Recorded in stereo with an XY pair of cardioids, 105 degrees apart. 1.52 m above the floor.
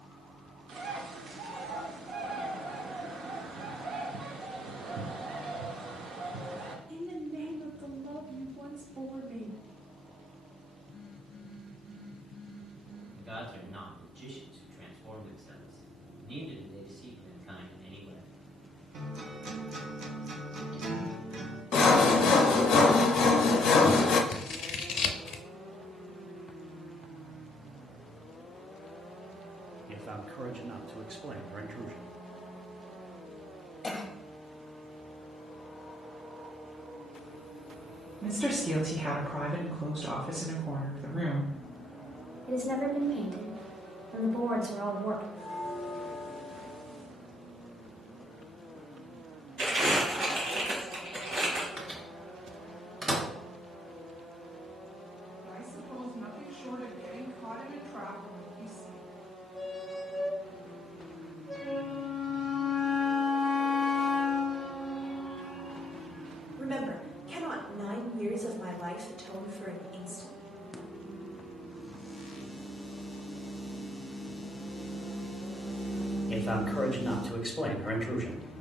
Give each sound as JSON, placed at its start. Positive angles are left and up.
{"t": 0.7, "sound": "a bird", "azimuth_deg": -60, "distance_m": 0.8}
{"t": 6.9, "sound": "a woman speaking", "azimuth_deg": -60, "distance_m": 2.5}
{"t": 13.2, "sound": "a man speaking", "azimuth_deg": -30, "distance_m": 2.0}
{"t": 18.9, "sound": "a guitar", "azimuth_deg": -50, "distance_m": 0.8}
{"t": 21.7, "sound": "sawing", "azimuth_deg": 60, "distance_m": 0.5}
{"t": 24.3, "sound": "scissors", "azimuth_deg": 55, "distance_m": 0.5}
{"t": 29.9, "sound": "a man speaking", "azimuth_deg": -40, "distance_m": 0.8}
{"t": 33.8, "sound": "a cough", "azimuth_deg": 25, "distance_m": 1.1}
{"t": 38.2, "sound": "a woman speaking", "azimuth_deg": -25, "distance_m": 1.1}
{"t": 42.5, "sound": "a woman speaking", "azimuth_deg": -40, "distance_m": 1.7}
{"t": 45.4, "sound": "a bell", "azimuth_deg": -60, "distance_m": 2.5}
{"t": 49.6, "sound": "crumpling", "azimuth_deg": -55, "distance_m": 1.8}
{"t": 51.8, "sound": "a microwave", "azimuth_deg": -25, "distance_m": 1.2}
{"t": 55.4, "sound": "a woman speaking", "azimuth_deg": -15, "distance_m": 1.6}
{"t": 59.5, "sound": "a squeak", "azimuth_deg": -10, "distance_m": 1.1}
{"t": 61.6, "sound": "a flute", "azimuth_deg": 25, "distance_m": 1.0}
{"t": 66.6, "sound": "a woman speaking", "azimuth_deg": -20, "distance_m": 1.7}
{"t": 70.7, "sound": "a microwave", "azimuth_deg": 20, "distance_m": 0.6}
{"t": 76.3, "sound": "a man speaking", "azimuth_deg": 15, "distance_m": 1.3}